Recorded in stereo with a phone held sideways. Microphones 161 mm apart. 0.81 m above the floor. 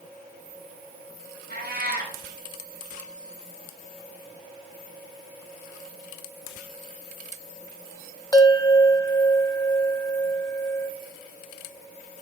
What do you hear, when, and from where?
1.5 s a cat meowing: 80° right, 2.5 m
8.3 s a bell: 25° left (ahead or behind), 0.8 m